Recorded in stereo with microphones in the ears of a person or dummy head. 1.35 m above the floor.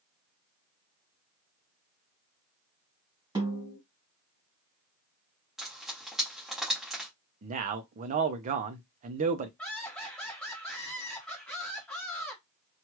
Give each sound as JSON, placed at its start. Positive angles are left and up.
{"t": 3.4, "sound": "a snare drum", "side_deg": -25, "distance_m": 2.0}
{"t": 5.6, "sound": "frying", "side_deg": -5, "distance_m": 1.3}
{"t": 7.4, "sound": "a man speaking", "side_deg": -45, "distance_m": 0.6}
{"t": 9.6, "sound": "laughter", "side_deg": 0, "distance_m": 1.3}